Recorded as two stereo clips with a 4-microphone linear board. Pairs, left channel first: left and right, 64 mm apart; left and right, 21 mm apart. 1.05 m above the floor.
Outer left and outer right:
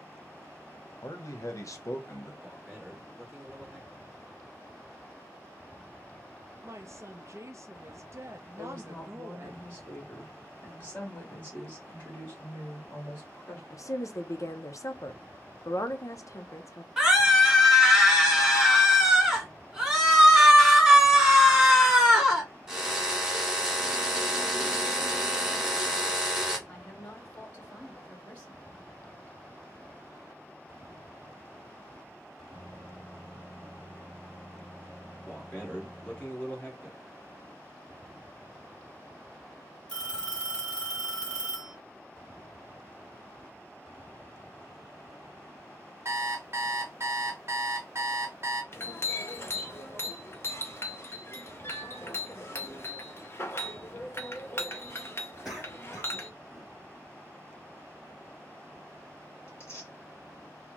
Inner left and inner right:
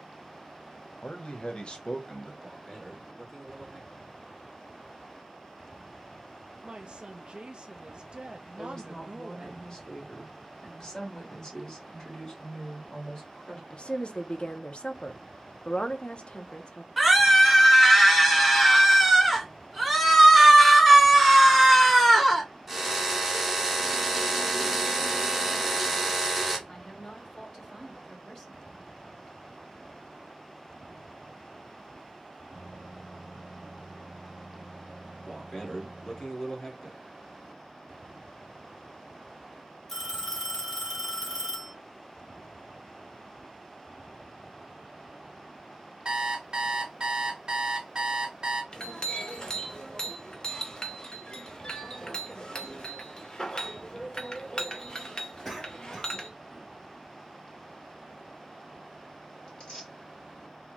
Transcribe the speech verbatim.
Hardly had he spoken that the better looking a little bit. My son Jason is dead. There was not one in his favor, and some witnesses introduced new, almost crushed. As soon as they began their supper, Veronica asked Temperance how. Entered, looking a little hectic.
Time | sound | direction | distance
1.0 | a man speaking | 50° left (ahead or behind) | 0.8 m
2.4 | a man speaking | centre (ahead or behind) | 2 m
6.6 | a woman speaking | 45° right (ahead or behind) | 0.6 m
8.6 | a woman speaking | 25° left (ahead or behind) | 1.9 m
13.7 | a woman speaking | 55° left (ahead or behind) | 0.5 m
17.0 | a scream | 5° right (ahead or behind) | 1.8 m
22.7 | a drill | 10° right (ahead or behind) | 1.0 m
26.7 | a woman speaking | 25° left (ahead or behind) | 1.9 m
32.5 | a microwave | 30° right (ahead or behind) | 1.0 m
35.3 | a man speaking | 20° left (ahead or behind) | 1.5 m
39.9 | a phone ringing | 15° left (ahead or behind) | 2 m
46.0 | an alarm clock | 45° right (ahead or behind) | 0.8 m
48.7 | a clink | 35° left (ahead or behind) | 0.6 m
55.5 | a cough | centre (ahead or behind) | 2.5 m
59.5 | tearing paper | 45° left (ahead or behind) | 2 m